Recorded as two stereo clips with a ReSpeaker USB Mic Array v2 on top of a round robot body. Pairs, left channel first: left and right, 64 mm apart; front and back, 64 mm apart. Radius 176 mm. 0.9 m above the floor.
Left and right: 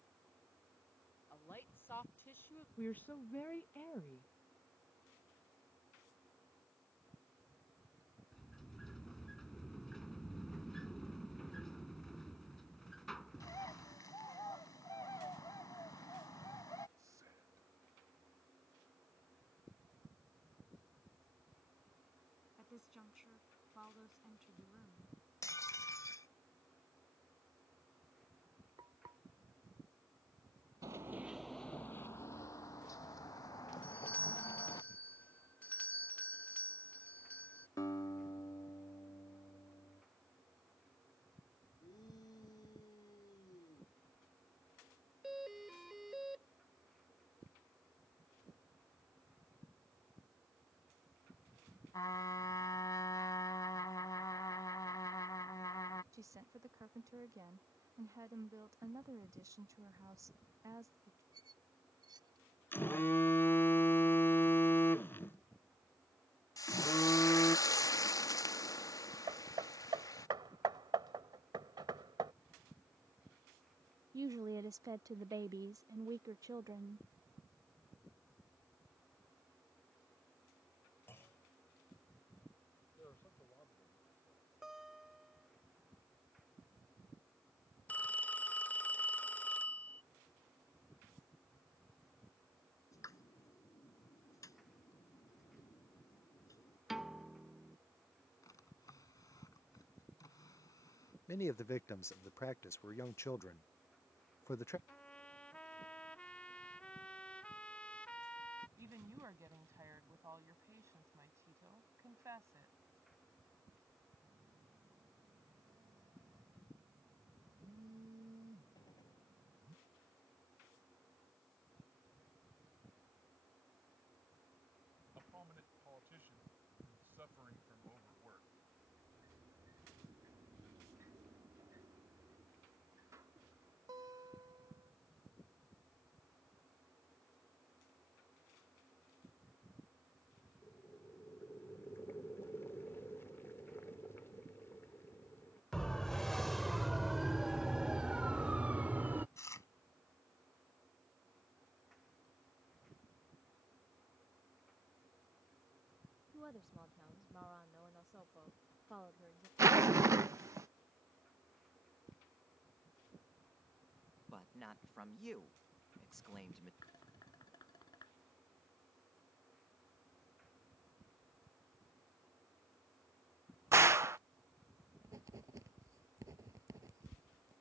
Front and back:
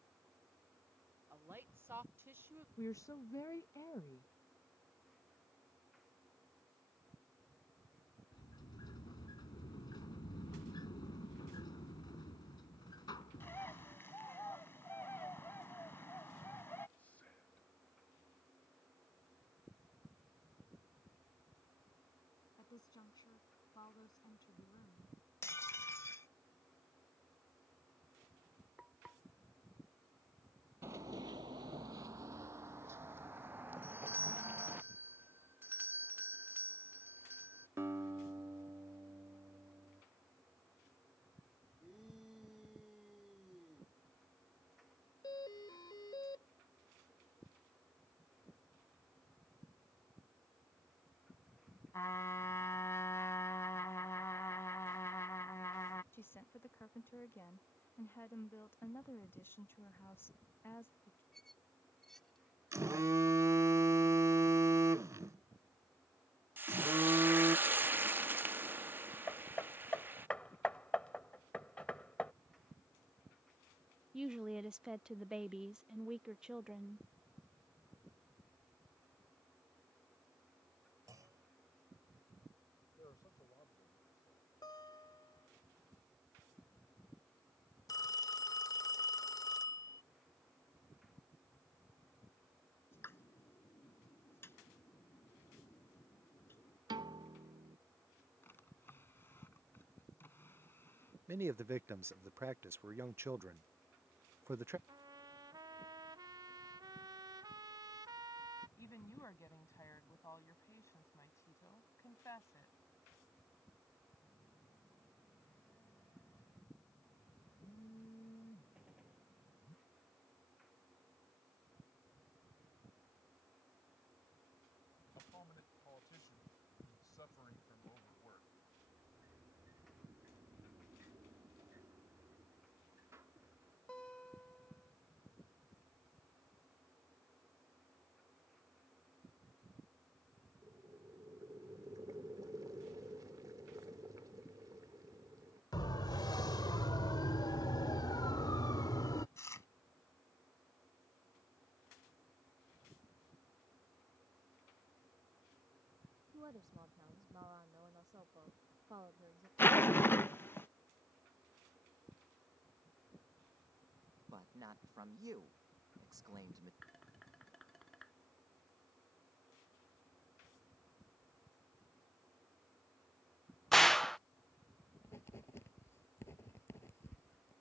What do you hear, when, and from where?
1.3 s a woman speaking: 135° left
2.8 s a woman speaking: 30° left
8.3 s a sliding door: 5° left
13.4 s a bird: 55° left
17.0 s whispering: 65° right
22.6 s a woman speaking: 5° right
25.4 s dishes clattering: 50° left
28.8 s frying: 95° right
30.8 s running footsteps: 130° right; by 34.8 s 115° left
33.8 s a doorbell: 145° left
37.8 s a guitar: 130° left
41.8 s a shout: 95° left
45.2 s a doorbell: 5° right
51.9 s a trumpet: 50° left
56.1 s a woman speaking: 55° right
61.3 s a squeak: 85° right
62.7 s a phone buzzing: 145° left
66.6 s frying: 120° left
69.3 s hammering: 75° right
74.1 s a woman speaking: 100° right
81.1 s a clunk: 145° left
83.0 s a man speaking: 30° left
84.6 s a guitar: 5° right
87.9 s a phone ringing: 25° left
92.9 s a pop: 55° left
96.9 s a piano: 175° right
98.4 s a drawer: 55° left
101.3 s a man speaking: 130° left
104.9 s a trumpet: 165° left
108.8 s a woman speaking: 45° right
114.2 s a phone buzzing: 60° right
118.8 s a gunshot: 105° left
125.2 s a man speaking: 30° right
128.8 s a sliding door: 130° right
133.9 s a guitar: 75° right
140.6 s boiling: 145° left
145.7 s a siren: 10° left; by 149.3 s 30° right
149.4 s chewing: 45° left
156.3 s a woman speaking: 175° right
159.6 s a zipper: 55° right
164.3 s a man speaking: 175° left
166.8 s dishes clattering: 85° left
173.7 s a gunshot: 85° right
175.0 s writing: 50° right